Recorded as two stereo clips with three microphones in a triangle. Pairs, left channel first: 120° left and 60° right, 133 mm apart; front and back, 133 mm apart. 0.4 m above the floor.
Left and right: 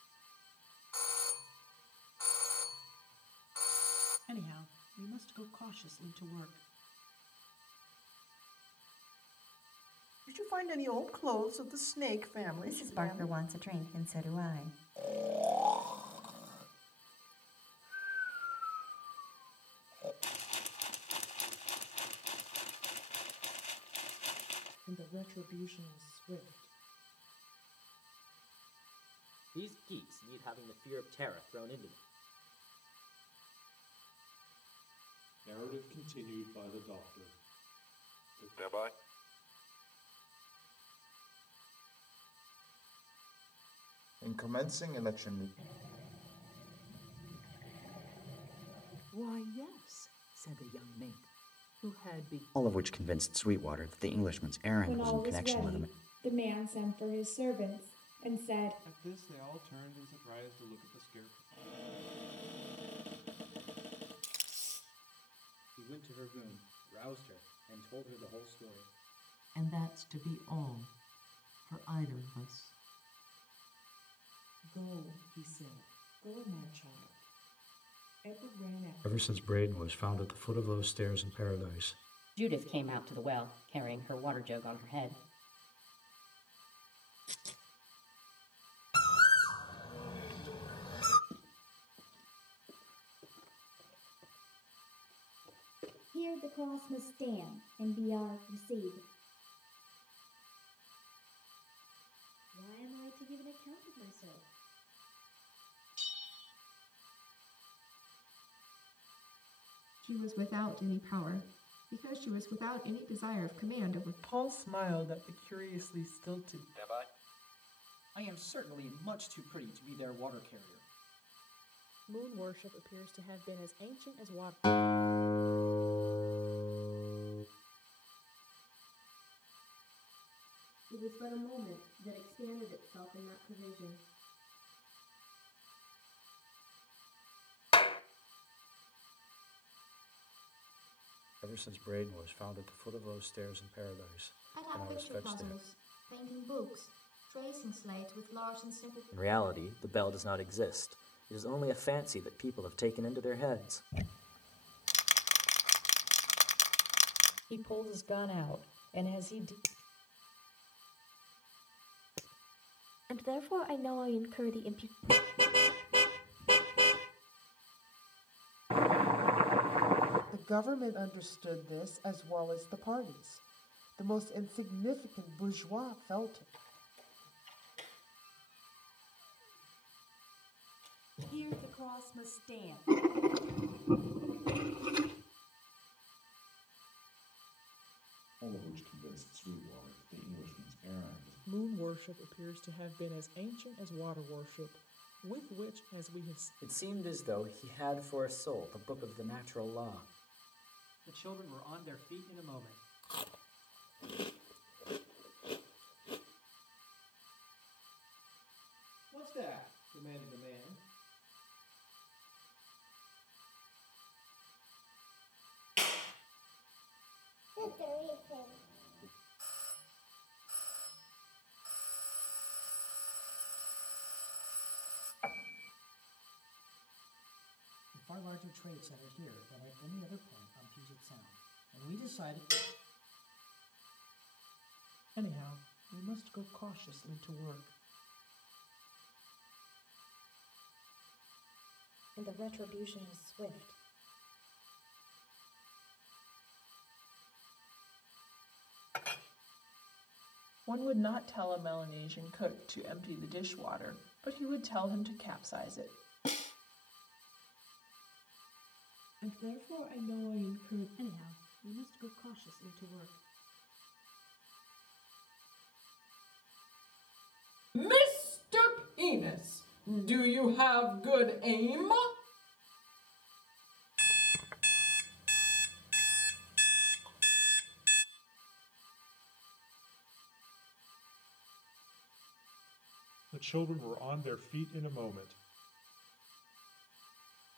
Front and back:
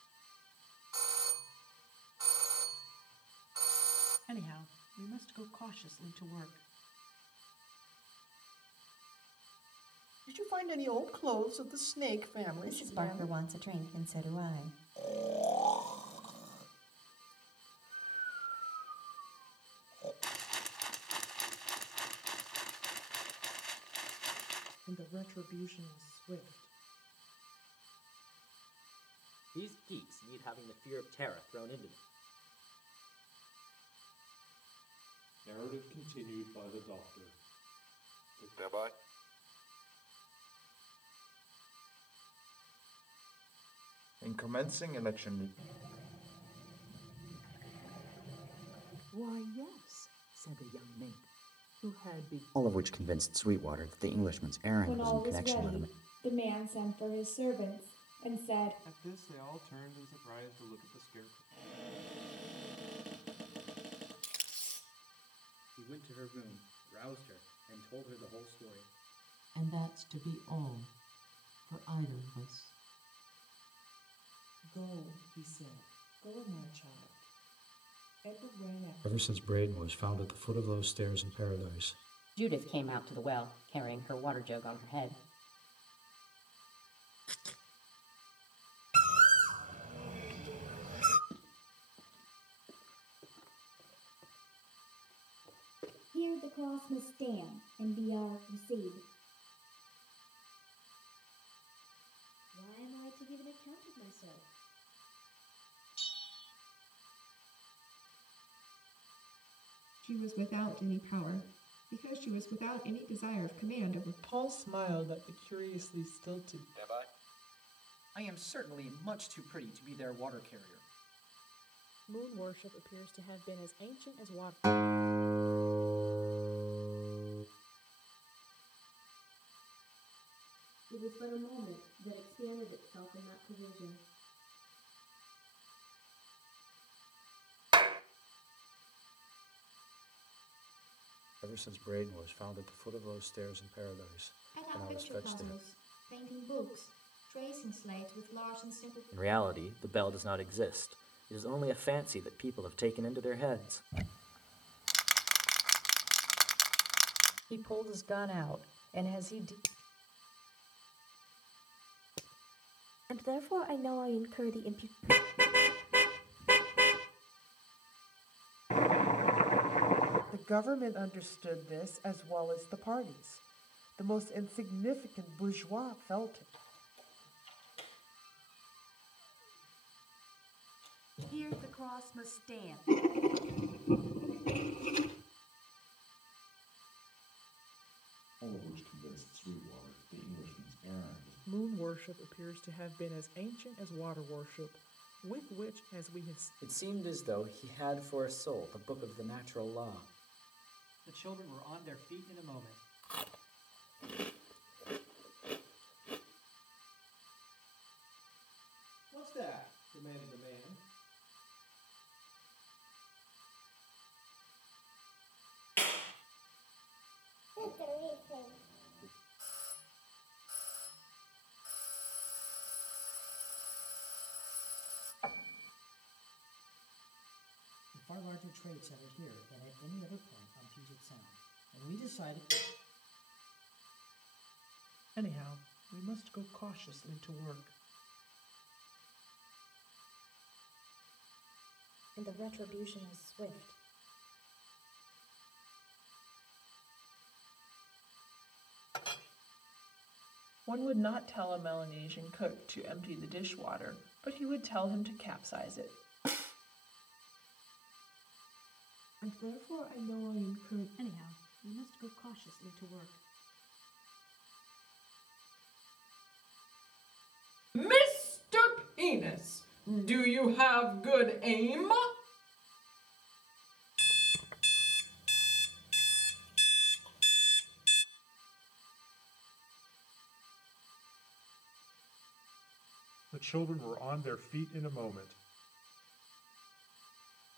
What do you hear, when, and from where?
0.9 s a doorbell: 165° left, 1.3 m
4.3 s a woman speaking: 80° right, 3.5 m
10.3 s a man speaking: 125° right, 2 m
12.6 s a woman speaking: 135° right, 2 m
15.0 s snoring: 15° left, 2 m
20.2 s a rattle: 85° left, 1.0 m
24.9 s a woman speaking: 65° right, 6.5 m
29.6 s a man speaking: 40° right, 0.9 m
35.5 s a man speaking: 75° right, 9.5 m
38.6 s a man speaking: 170° left, 0.8 m
44.2 s a man speaking: 110° right, 1.8 m
45.6 s breathing: 65° right, 4.5 m
49.1 s a woman speaking: 150° right, 0.9 m
52.5 s a man speaking: 160° right, 0.9 m
54.9 s a woman speaking: 45° right, 8 m
58.9 s a man speaking: 65° right, 3 m
61.5 s a cupboard door: 90° right, 6.5 m
64.2 s tape being pulled: 80° right, 5 m
65.8 s a man speaking: 105° right, 5 m
69.5 s a woman speaking: 130° right, 3.5 m
74.6 s a woman speaking: 45° right, 7.5 m
79.0 s a man speaking: 165° right, 1.7 m
82.4 s a woman speaking: 45° right, 2.5 m
87.3 s tearing paper: 80° right, 1.3 m
88.9 s a bird: 170° left, 0.8 m
91.3 s footsteps: 90° right, 4 m; by 95.9 s 60° right, 6 m
96.1 s a woman speaking: 125° right, 8 m
102.5 s a woman speaking: 45° right, 8 m
106.0 s a bell: 45° right, 1.0 m
110.0 s a woman speaking: 5° right, 5 m
114.2 s a woman speaking: 135° right, 2 m
116.8 s a man speaking: 135° right, 2 m
118.2 s a man speaking: 90° right, 3 m
122.1 s a woman speaking: 20° right, 0.9 m
124.6 s a guitar: 130° left, 1.5 m
130.9 s a woman speaking: 120° right, 7 m
137.7 s a clap: 145° left, 1.0 m
141.4 s a man speaking: 125° right, 1.2 m
144.5 s a woman speaking: 5° right, 5 m
149.1 s a man speaking: 130° left, 0.8 m
153.9 s ticking: 90° left, 0.6 m
157.5 s a woman speaking: 95° left, 1.4 m
159.6 s a finger snap: 10° right, 0.6 m
163.1 s a woman speaking: 135° right, 1.2 m
165.0 s a car horn: 105° right, 3 m
168.7 s boiling: 15° right, 3 m
170.3 s a woman speaking: 110° right, 1.6 m
176.5 s a squeak: 40° right, 3.5 m
181.3 s a woman speaking: 80° left, 2.5 m
182.9 s writing: 5° right, 3.5 m
188.4 s a man speaking: 40° right, 9.5 m
191.5 s a woman speaking: 70° right, 1.2 m
196.6 s a man speaking: 125° right, 2.0 m
201.1 s a man speaking: 110° right, 3 m
203.0 s chewing: 80° left, 0.8 m
209.1 s a man speaking: 65° right, 9.5 m
215.8 s a clap: 75° right, 7 m
217.6 s a child speaking: 75° right, 5.5 m
219.4 s a doorbell: 125° right, 3.5 m
225.2 s a piano: 45° left, 1.6 m
227.9 s a man speaking: 15° right, 4 m
232.5 s dishes clattering: 5° left, 4 m
235.2 s a woman speaking: 90° right, 1.9 m
242.2 s a woman speaking: 110° right, 9 m
248.9 s a clink: 45° left, 1.6 m
250.7 s a woman speaking: 110° right, 2.5 m
256.2 s a snare drum: 105° left, 1.4 m
259.2 s a woman speaking: 65° right, 5 m
261.0 s a woman speaking: 85° right, 3 m
267.8 s a shout: 85° right, 1.8 m
274.0 s an alarm clock: 15° left, 0.6 m
283.3 s a man speaking: 65° right, 1.8 m